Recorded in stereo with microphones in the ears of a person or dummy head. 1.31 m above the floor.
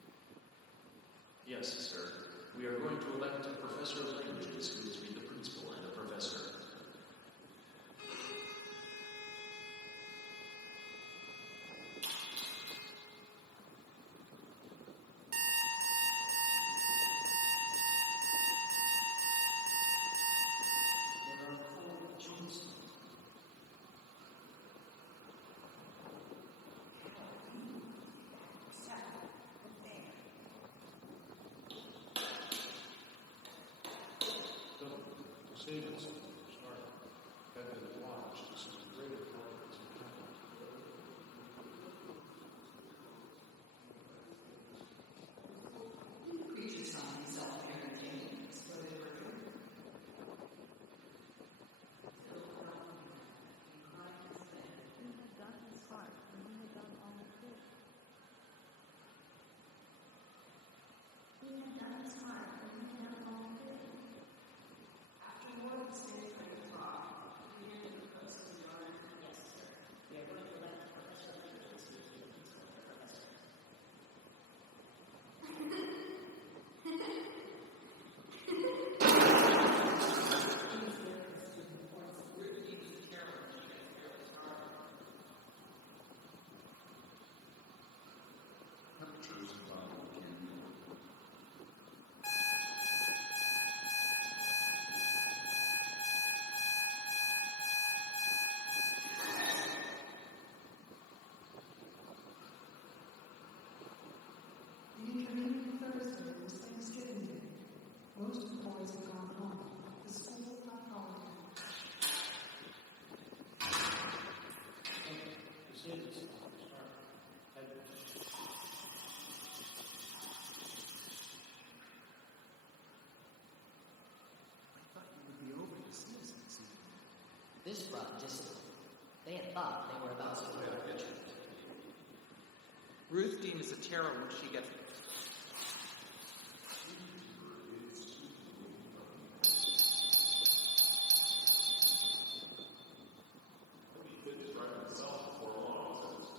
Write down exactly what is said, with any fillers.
Yes, sir. We are going to elect a professor of languages who is to be the principal and a professor. Students start have been launched to some great authorities in town. He preaches on self-parenting, so they were good. Still growing and crying his bed. He had done his part, and he had done all he could. He had done his part, and he had done all he could. After more than standing for the talk, we hear the proposal of the honor. Yes, sir. We are going to elect a professor of languages who is the principal and professor. Have chosen Bible again. The intervening Thursday was Thanksgiving Day. Most of the boys had gone home. The school was not holiday. The students start heading. I thought you would be over the citizens this evening. This brought discipline. They had thought they were about to go to Richard. Ruth Dean is a terror when she gets...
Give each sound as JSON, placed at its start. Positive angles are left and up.
{"t": 1.5, "sound": "a man speaking", "side_deg": 0, "distance_m": 1.4}
{"t": 8.0, "sound": "a violin", "side_deg": 80, "distance_m": 0.7}
{"t": 12.0, "sound": "a splash", "side_deg": -45, "distance_m": 2.5}
{"t": 15.3, "sound": "an alarm clock", "side_deg": -45, "distance_m": 0.6}
{"t": 21.2, "sound": "a man speaking", "side_deg": 5, "distance_m": 2.0}
{"t": 26.8, "sound": "a woman speaking", "side_deg": -15, "distance_m": 2.0}
{"t": 31.7, "sound": "hammering", "side_deg": -30, "distance_m": 0.9}
{"t": 34.8, "sound": "a man speaking", "side_deg": 0, "distance_m": 1.7}
{"t": 40.5, "sound": "a man speaking", "side_deg": -15, "distance_m": 2.0}
{"t": 46.2, "sound": "a woman speaking", "side_deg": -75, "distance_m": 1.4}
{"t": 52.2, "sound": "a woman speaking", "side_deg": -60, "distance_m": 2.5}
{"t": 55.0, "sound": "a woman speaking", "side_deg": 10, "distance_m": 0.5}
{"t": 61.4, "sound": "a woman speaking", "side_deg": -70, "distance_m": 1.7}
{"t": 65.2, "sound": "a woman speaking", "side_deg": -75, "distance_m": 2.5}
{"t": 69.2, "sound": "a man speaking", "side_deg": 40, "distance_m": 1.3}
{"t": 75.4, "sound": "a giggle", "side_deg": -70, "distance_m": 1.1}
{"t": 79.0, "sound": "a sliding door", "side_deg": -50, "distance_m": 0.6}
{"t": 80.7, "sound": "a woman speaking", "side_deg": 15, "distance_m": 2.0}
{"t": 82.3, "sound": "a woman speaking", "side_deg": -35, "distance_m": 3.0}
{"t": 89.0, "sound": "a man speaking", "side_deg": 75, "distance_m": 1.1}
{"t": 92.2, "sound": "an alarm clock", "side_deg": -15, "distance_m": 3.0}
{"t": 99.0, "sound": "dishes clattering", "side_deg": -30, "distance_m": 3.0}
{"t": 105.0, "sound": "a woman speaking", "side_deg": 25, "distance_m": 2.0}
{"t": 111.6, "sound": "a door slam", "side_deg": -70, "distance_m": 2.5}
{"t": 115.0, "sound": "a man speaking", "side_deg": 5, "distance_m": 2.0}
{"t": 117.8, "sound": "cutlery clinking", "side_deg": -35, "distance_m": 1.6}
{"t": 124.7, "sound": "a man speaking", "side_deg": -60, "distance_m": 0.6}
{"t": 127.6, "sound": "a man speaking", "side_deg": -5, "distance_m": 0.8}
{"t": 130.2, "sound": "a man speaking", "side_deg": -60, "distance_m": 0.9}
{"t": 133.1, "sound": "a woman speaking", "side_deg": 60, "distance_m": 0.5}
{"t": 134.9, "sound": "footsteps", "side_deg": -35, "distance_m": 1.8}
{"t": 136.8, "sound": "a man speaking", "side_deg": -80, "distance_m": 2.5}
{"t": 139.4, "sound": "a doorbell", "side_deg": -40, "distance_m": 1.0}
{"t": 143.9, "sound": "a man speaking", "side_deg": -45, "distance_m": 1.5}